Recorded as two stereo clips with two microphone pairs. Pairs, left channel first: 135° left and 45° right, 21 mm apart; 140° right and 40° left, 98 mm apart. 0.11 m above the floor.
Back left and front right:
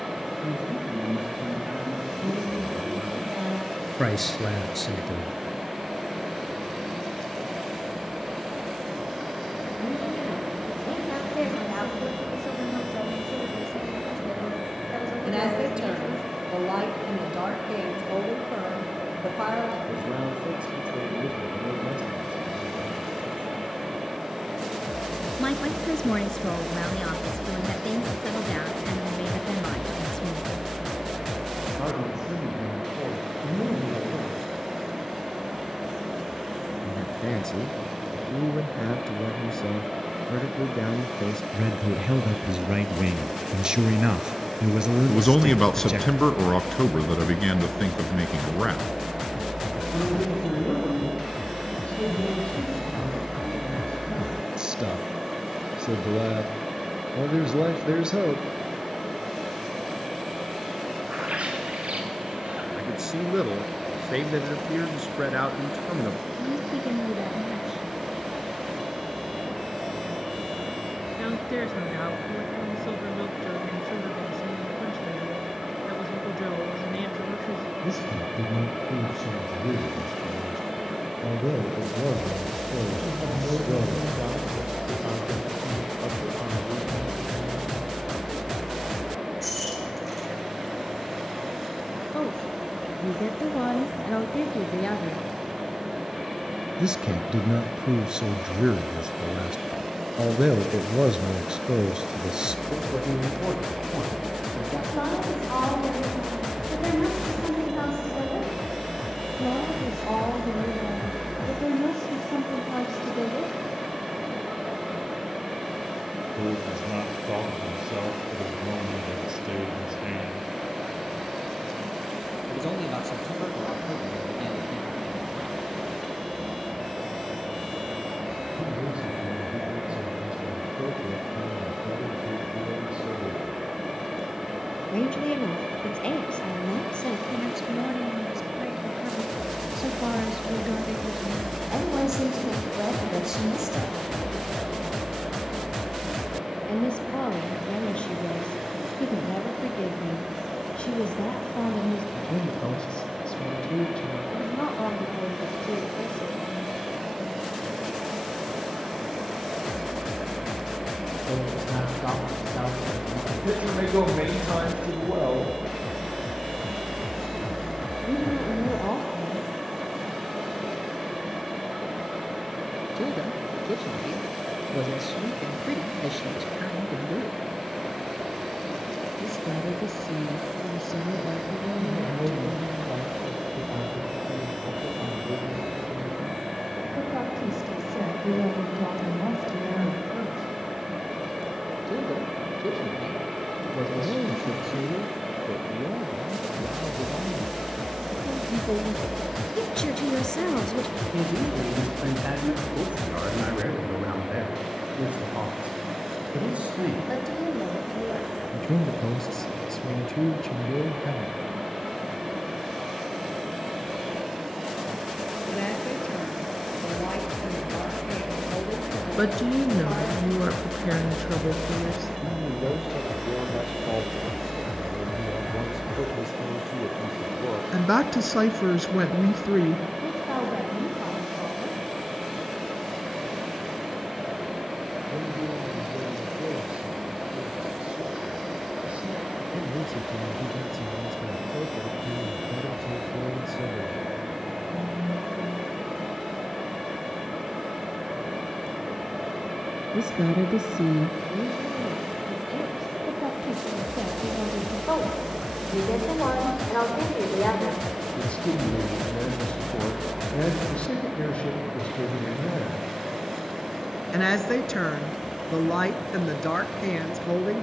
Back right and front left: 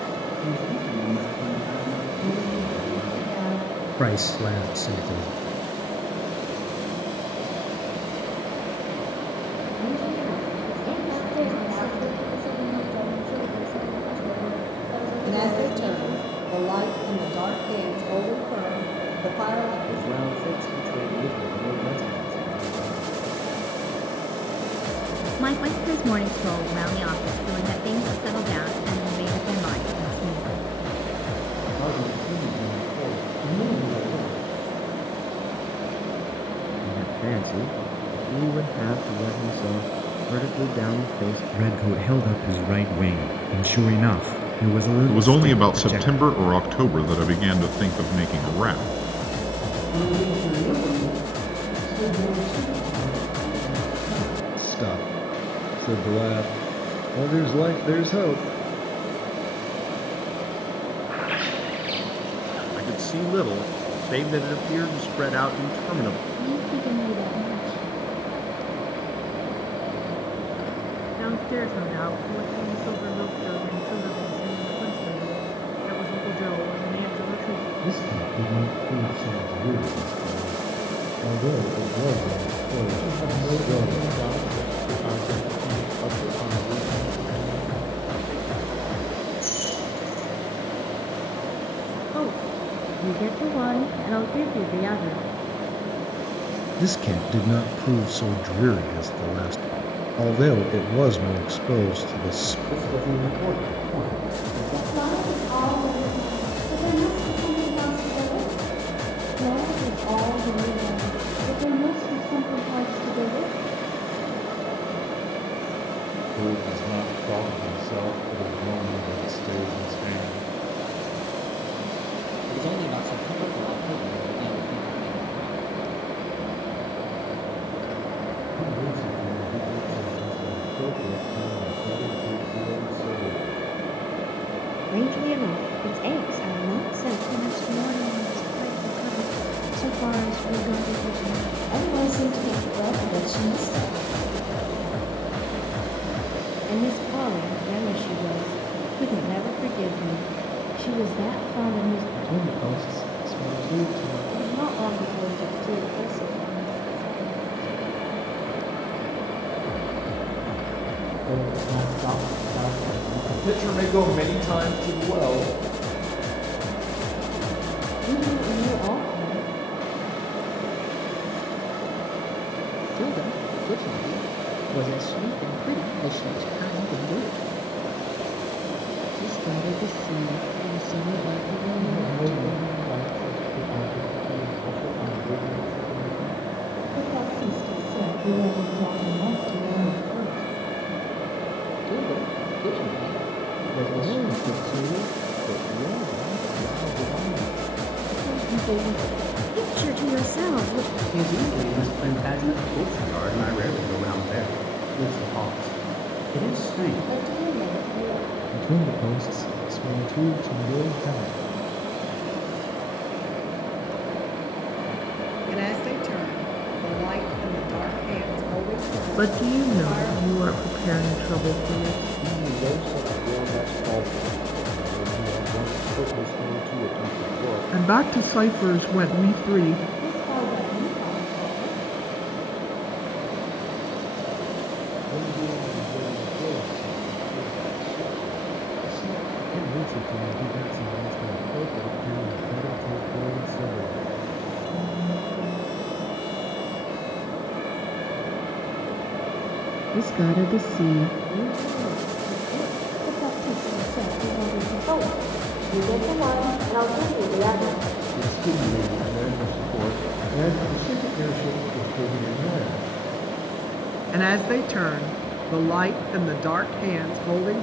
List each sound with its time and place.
0.4 s a man speaking: 20° right, 7 m
2.1 s a woman speaking: 65° right, 10 m
4.0 s a man speaking: 150° right, 1.6 m
9.8 s a woman speaking: 135° left, 7.5 m
11.1 s a woman speaking: 60° left, 6.5 m
15.2 s a woman speaking: 5° right, 4.5 m
19.9 s a man speaking: 25° right, 5.5 m
25.4 s a woman speaking: 160° left, 1.4 m
31.8 s a man speaking: 115° right, 5 m
36.8 s a man speaking: 165° left, 1.3 m
41.5 s a man speaking: 15° right, 1.7 m
45.1 s a man speaking: 110° left, 1.1 m
49.9 s a man speaking: 170° left, 8.5 m
54.6 s a man speaking: 70° right, 1.6 m
61.1 s a bird: 35° right, 5 m
62.8 s a man speaking: 70° right, 1.1 m
66.3 s a woman speaking: 20° left, 2 m
71.2 s a woman speaking: 165° right, 1.4 m
77.8 s a man speaking: 50° left, 3 m
83.0 s a woman speaking: 65° right, 3.5 m
89.4 s keys jangling: 140° right, 5.5 m
92.1 s a woman speaking: 155° left, 1.7 m
96.8 s a man speaking: 45° right, 1.2 m
102.7 s a man speaking: 60° left, 8.5 m
104.9 s a woman speaking: 170° right, 10 m
109.4 s a woman speaking: 65° left, 4 m
116.4 s a man speaking: straight ahead, 3 m
122.5 s a man speaking: 60° left, 3.5 m
128.6 s a man speaking: 20° right, 3.5 m
134.9 s a woman speaking: 110° left, 2.5 m
137.3 s a woman speaking: 115° right, 2 m
141.7 s a woman speaking: 115° right, 6 m
146.7 s a woman speaking: 145° left, 3 m
152.1 s a man speaking: 175° left, 4.5 m
154.3 s a woman speaking: 95° left, 4.5 m
161.3 s a man speaking: 55° left, 4 m
163.3 s a man speaking: 55° right, 6 m
168.0 s a woman speaking: 160° right, 3.5 m
173.0 s a man speaking: 130° right, 1.6 m
179.2 s a woman speaking: 60° left, 2 m
181.8 s a woman speaking: 45° right, 4 m
186.9 s a woman speaking: 25° left, 7.5 m
191.9 s a man speaking: 135° right, 4.5 m
194.0 s a man speaking: 25° left, 1.6 m
199.6 s a woman speaking: 100° left, 1.4 m
201.1 s a man speaking: 60° right, 5.5 m
207.1 s a woman speaking: 65° left, 5 m
208.5 s a man speaking: 165° right, 2.5 m
215.5 s a woman speaking: 130° left, 3 m
219.2 s a woman speaking: 130° right, 1.6 m
222.2 s a man speaking: 30° left, 2.5 m
227.7 s a woman speaking: 135° right, 1.1 m
230.0 s a woman speaking: 120° right, 4.5 m
235.1 s a man speaking: 35° right, 3 m
239.5 s a man speaking: 35° left, 1.2 m
244.7 s a phone buzzing: 50° right, 5.5 m
249.9 s a woman speaking: 65° right, 1.3 m
251.3 s a woman speaking: 135° right, 3.5 m
253.1 s a woman speaking: 90° right, 3 m
254.9 s a woman speaking: 85° left, 8 m
258.2 s a man speaking: 155° left, 5.5 m
264.1 s a woman speaking: 100° left, 1.1 m